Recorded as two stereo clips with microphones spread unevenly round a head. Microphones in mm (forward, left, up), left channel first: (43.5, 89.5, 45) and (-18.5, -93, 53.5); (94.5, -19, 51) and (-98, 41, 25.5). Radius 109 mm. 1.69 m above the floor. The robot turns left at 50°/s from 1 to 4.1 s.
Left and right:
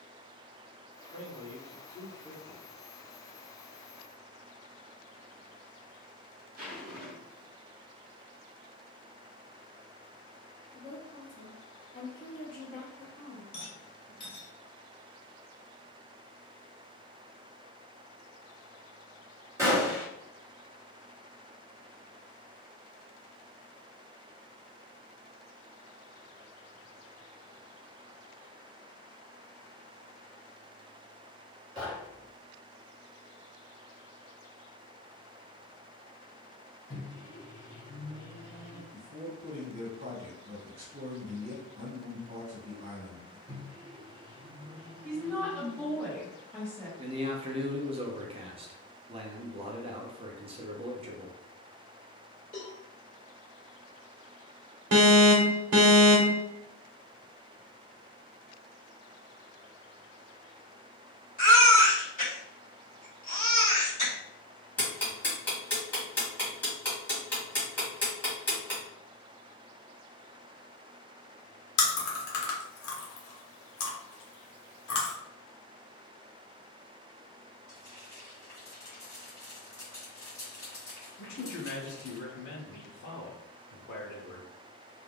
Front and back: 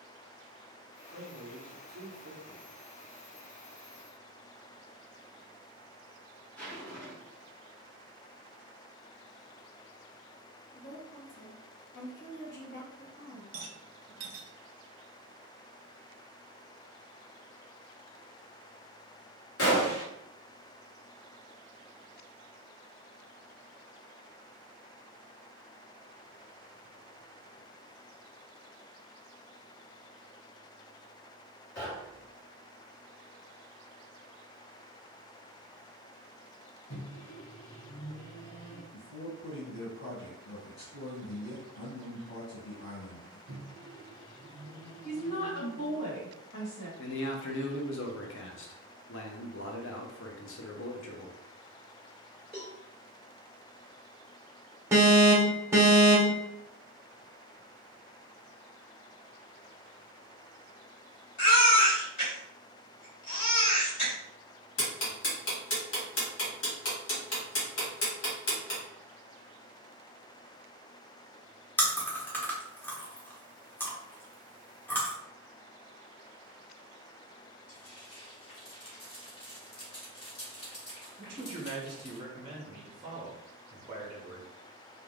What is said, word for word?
Their project of exploring the yet unknown parts of the island. He's not a boy, I said. In the afternoon it was overcast, land blotted out for a considerable interval. Which would your Majesty recommend me to follow? Inquired Edward.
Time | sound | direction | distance
1.1 | a man speaking | 150° right | 0.9 m
6.6 | a zipper | 90° right | 0.8 m
10.8 | a woman speaking | 5° left | 0.9 m
13.5 | a rattle | 135° left | 0.6 m
19.6 | a gunshot | 35° right | 1.0 m
31.8 | knocking | 45° right | 1.1 m
36.9 | a microwave | 25° left | 1.4 m
38.9 | a man speaking | 50° right | 1.6 m
43.5 | a microwave | 75° right | 1.1 m
45.0 | a woman speaking | 15° right | 1.2 m
47.0 | a man speaking | 45° right | 0.5 m
52.5 | a cowbell | 20° left | 1.5 m
54.9 | an alarm | 120° right | 0.8 m
61.4 | a baby crying | 20° left | 1.6 m
64.8 | ticking | 10° right | 1.4 m
71.8 | chewing | 60° left | 0.8 m
77.7 | frying | straight ahead | 2.0 m
81.2 | a man speaking | 95° left | 0.6 m